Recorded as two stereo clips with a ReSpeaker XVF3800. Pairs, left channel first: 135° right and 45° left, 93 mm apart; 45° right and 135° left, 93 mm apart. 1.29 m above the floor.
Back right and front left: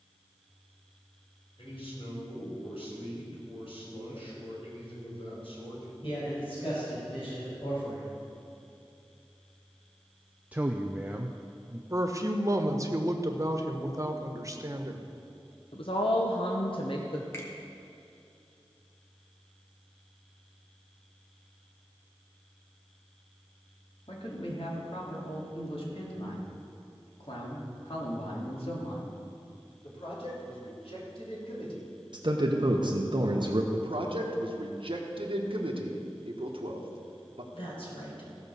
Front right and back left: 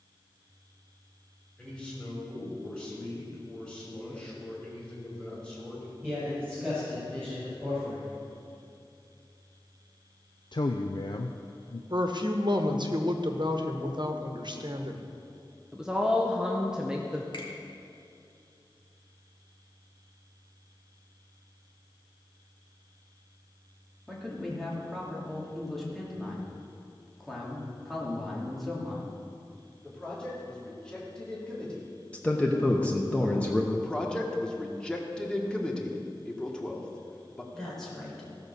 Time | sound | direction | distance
1.6 | a man speaking | 130° right | 4.5 m
6.0 | a man speaking | 155° right | 5 m
10.5 | a man speaking | 25° right | 0.5 m
11.9 | a woman speaking | 100° left | 1.1 m
15.7 | a woman speaking | 145° right | 0.8 m
17.3 | a finger snap | 75° right | 1.8 m
24.1 | a man speaking | 135° right | 2.5 m
29.8 | a man speaking | 125° right | 3 m
32.1 | a man speaking | 25° left | 1.0 m
33.7 | a man speaking | 35° left | 1.4 m
37.5 | a woman speaking | 130° right | 4 m